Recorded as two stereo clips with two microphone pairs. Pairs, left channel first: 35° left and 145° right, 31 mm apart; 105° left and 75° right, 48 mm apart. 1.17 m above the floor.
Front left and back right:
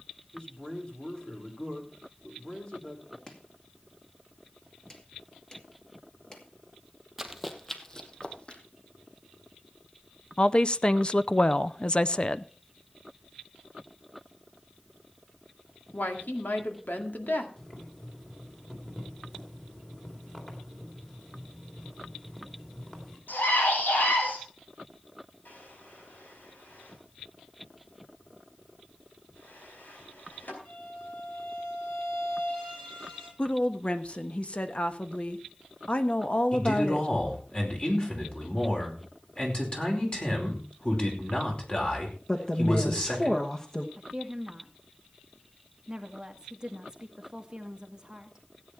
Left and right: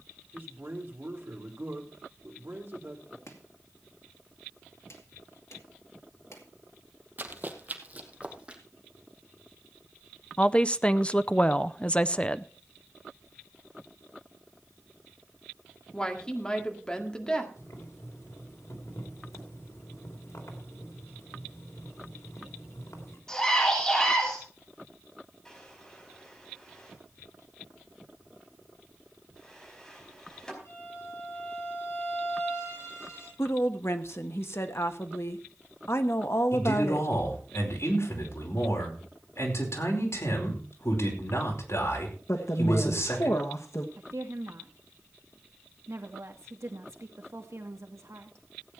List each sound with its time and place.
0.3 s a man speaking: 30° right, 4 m
3.3 s chopping: 95° left, 2.5 m
7.2 s running footsteps: 70° right, 1.5 m; by 8.6 s 10° right, 2 m
10.4 s a woman speaking: 60° left, 0.5 m
15.9 s a woman speaking: 35° left, 2 m
17.6 s boiling: 100° left, 3 m
23.3 s a scream: 30° left, 3.5 m
25.4 s a drawer: 30° left, 4.5 m
30.6 s a violin: 85° left, 8 m
33.4 s a woman speaking: 80° left, 1.2 m
36.5 s a man speaking: 85° left, 4.5 m
42.3 s a woman speaking: 100° left, 1.2 m
44.0 s a woman speaking: 85° right, 1.9 m